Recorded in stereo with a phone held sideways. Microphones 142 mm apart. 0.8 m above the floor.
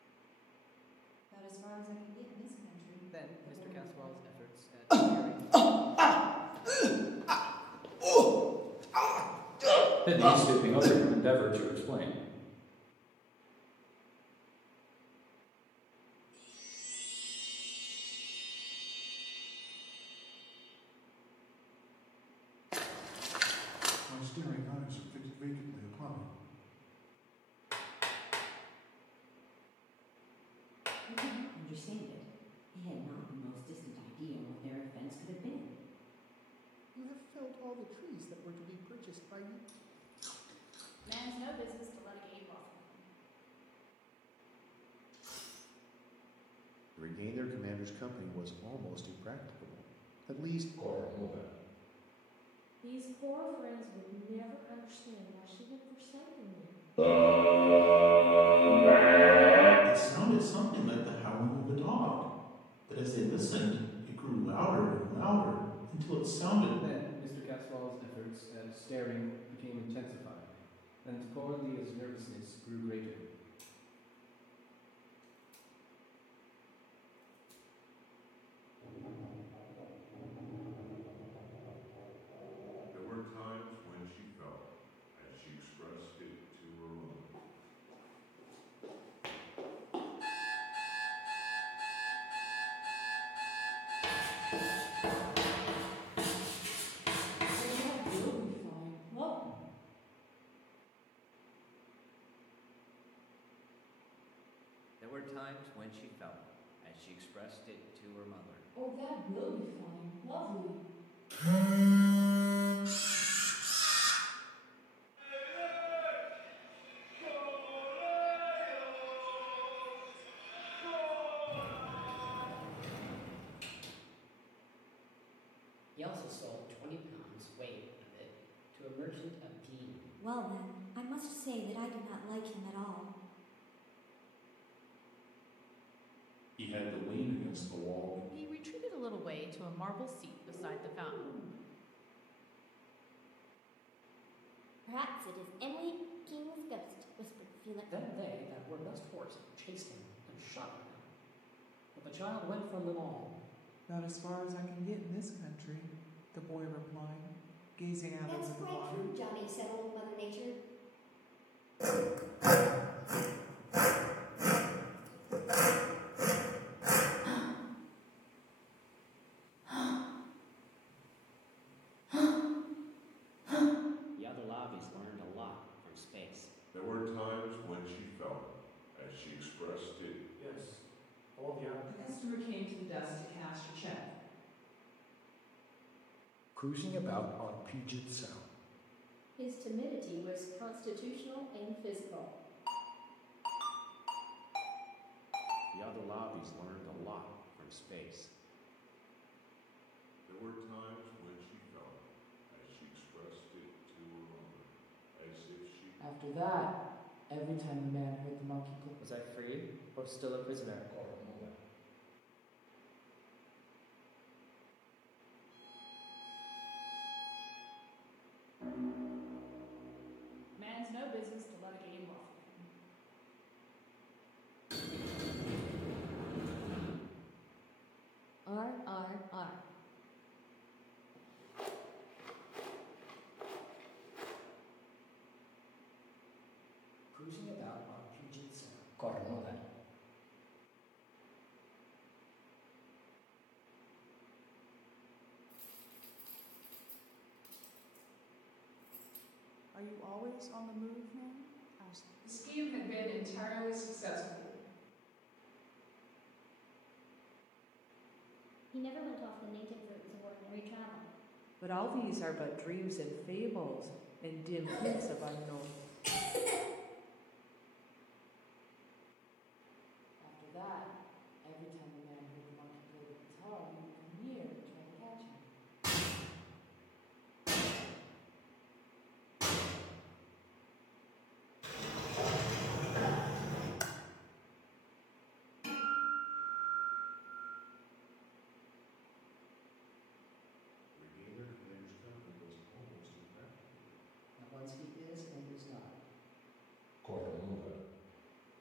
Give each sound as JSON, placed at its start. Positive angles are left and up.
{"t": 1.3, "sound": "a woman speaking", "side_deg": 0, "distance_m": 1.5}
{"t": 3.1, "sound": "a man speaking", "side_deg": -5, "distance_m": 0.6}
{"t": 4.9, "sound": "a shout", "side_deg": 0, "distance_m": 0.8}
{"t": 10.1, "sound": "a man speaking", "side_deg": -10, "distance_m": 1.0}
{"t": 16.3, "sound": "a chime", "side_deg": 60, "distance_m": 2.0}
{"t": 22.7, "sound": "a splash", "side_deg": -5, "distance_m": 0.6}
{"t": 24.1, "sound": "a man speaking", "side_deg": -15, "distance_m": 1.4}
{"t": 27.7, "sound": "hammering", "side_deg": 15, "distance_m": 0.6}
{"t": 31.1, "sound": "a woman speaking", "side_deg": 40, "distance_m": 2.5}
{"t": 37.0, "sound": "a man speaking", "side_deg": -35, "distance_m": 0.6}
{"t": 39.7, "sound": "chewing", "side_deg": -25, "distance_m": 0.8}
{"t": 41.0, "sound": "a woman speaking", "side_deg": 40, "distance_m": 1.1}
{"t": 45.1, "sound": "a dropped coin", "side_deg": 25, "distance_m": 1.7}
{"t": 47.0, "sound": "a man speaking", "side_deg": -30, "distance_m": 0.6}
{"t": 50.8, "sound": "a man speaking", "side_deg": 25, "distance_m": 2.5}
{"t": 52.8, "sound": "a woman speaking", "side_deg": -50, "distance_m": 0.8}
{"t": 57.0, "sound": "a scream", "side_deg": 45, "distance_m": 0.6}
{"t": 59.9, "sound": "a man speaking", "side_deg": 55, "distance_m": 2.5}
{"t": 66.8, "sound": "a man speaking", "side_deg": 35, "distance_m": 0.8}
{"t": 73.6, "sound": "scissors", "side_deg": 40, "distance_m": 1.7}
{"t": 78.8, "sound": "tapping", "side_deg": 75, "distance_m": 2.5}
{"t": 82.9, "sound": "a man speaking", "side_deg": 15, "distance_m": 1.6}
{"t": 87.3, "sound": "running footsteps", "side_deg": 65, "distance_m": 3.0}
{"t": 90.2, "sound": "an alarm clock", "side_deg": 35, "distance_m": 3.0}
{"t": 94.0, "sound": "writing", "side_deg": 50, "distance_m": 1.2}
{"t": 97.6, "sound": "a woman speaking", "side_deg": 50, "distance_m": 1.1}
{"t": 99.4, "sound": "a cupboard door", "side_deg": -15, "distance_m": 2.5}
{"t": 105.0, "sound": "a man speaking", "side_deg": 0, "distance_m": 0.7}
{"t": 108.8, "sound": "a woman speaking", "side_deg": -45, "distance_m": 3.0}
{"t": 111.3, "sound": "a phone buzzing", "side_deg": -55, "distance_m": 1.1}
{"t": 112.8, "sound": "a camera shutter", "side_deg": -40, "distance_m": 0.7}
{"t": 115.2, "sound": "singing", "side_deg": -50, "distance_m": 1.4}
{"t": 121.5, "sound": "a sliding door", "side_deg": 60, "distance_m": 0.9}
{"t": 126.0, "sound": "a man speaking", "side_deg": -60, "distance_m": 1.2}
{"t": 130.2, "sound": "a woman speaking", "side_deg": -35, "distance_m": 0.8}
{"t": 136.6, "sound": "a man speaking", "side_deg": 60, "distance_m": 1.6}
{"t": 138.3, "sound": "a woman speaking", "side_deg": 0, "distance_m": 0.6}
{"t": 140.4, "sound": "a cat meowing", "side_deg": 75, "distance_m": 2.0}
{"t": 144.9, "sound": "a woman speaking", "side_deg": -35, "distance_m": 0.6}
{"t": 147.9, "sound": "a man speaking", "side_deg": -25, "distance_m": 1.0}
{"t": 153.9, "sound": "a woman speaking", "side_deg": 15, "distance_m": 0.6}
{"t": 158.3, "sound": "a woman speaking", "side_deg": 50, "distance_m": 1.2}
{"t": 161.8, "sound": "sawing", "side_deg": -25, "distance_m": 0.6}
{"t": 167.2, "sound": "a gasp", "side_deg": -5, "distance_m": 2.0}
{"t": 174.2, "sound": "a man speaking", "side_deg": -45, "distance_m": 0.7}
{"t": 176.7, "sound": "a man speaking", "side_deg": 40, "distance_m": 1.3}
{"t": 180.4, "sound": "a man speaking", "side_deg": -10, "distance_m": 2.5}
{"t": 181.9, "sound": "a woman speaking", "side_deg": 40, "distance_m": 2.0}
{"t": 186.6, "sound": "a man speaking", "side_deg": 15, "distance_m": 0.7}
{"t": 189.4, "sound": "a woman speaking", "side_deg": -35, "distance_m": 0.9}
{"t": 192.7, "sound": "a ringtone", "side_deg": 35, "distance_m": 1.0}
{"t": 195.7, "sound": "a man speaking", "side_deg": -30, "distance_m": 0.6}
{"t": 200.3, "sound": "a man speaking", "side_deg": -40, "distance_m": 1.1}
{"t": 206.0, "sound": "a woman speaking", "side_deg": -35, "distance_m": 1.1}
{"t": 209.0, "sound": "a man speaking", "side_deg": -30, "distance_m": 0.7}
{"t": 210.9, "sound": "a man speaking", "side_deg": -5, "distance_m": 1.1}
{"t": 215.5, "sound": "a violin", "side_deg": 45, "distance_m": 2.0}
{"t": 218.6, "sound": "a piano", "side_deg": -30, "distance_m": 1.1}
{"t": 220.6, "sound": "a woman speaking", "side_deg": -50, "distance_m": 0.7}
{"t": 224.7, "sound": "a bell", "side_deg": -20, "distance_m": 1.6}
{"t": 228.5, "sound": "a woman speaking", "side_deg": 35, "distance_m": 0.5}
{"t": 231.2, "sound": "a drawer", "side_deg": 10, "distance_m": 0.6}
{"t": 237.1, "sound": "a man speaking", "side_deg": 55, "distance_m": 1.4}
{"t": 239.0, "sound": "a man speaking", "side_deg": 10, "distance_m": 1.1}
{"t": 245.5, "sound": "keys jangling", "side_deg": -75, "distance_m": 1.6}
{"t": 249.7, "sound": "a woman speaking", "side_deg": -25, "distance_m": 0.5}
{"t": 252.2, "sound": "a woman speaking", "side_deg": 35, "distance_m": 3.0}
{"t": 258.7, "sound": "a woman speaking", "side_deg": 40, "distance_m": 0.8}
{"t": 261.6, "sound": "a woman speaking", "side_deg": 15, "distance_m": 0.7}
{"t": 264.6, "sound": "a cough", "side_deg": 65, "distance_m": 0.9}
{"t": 270.2, "sound": "a woman speaking", "side_deg": 40, "distance_m": 1.2}
{"t": 275.8, "sound": "a rattle", "side_deg": -25, "distance_m": 2.5}
{"t": 281.6, "sound": "a sliding door", "side_deg": 65, "distance_m": 2.0}
{"t": 283.8, "sound": "typing on a keyboard", "side_deg": 25, "distance_m": 0.6}
{"t": 285.6, "sound": "a guitar", "side_deg": 60, "distance_m": 2.0}
{"t": 290.9, "sound": "a man speaking", "side_deg": 65, "distance_m": 2.5}
{"t": 294.4, "sound": "a man speaking", "side_deg": -30, "distance_m": 1.4}
{"t": 297.0, "sound": "a man speaking", "side_deg": 10, "distance_m": 2.0}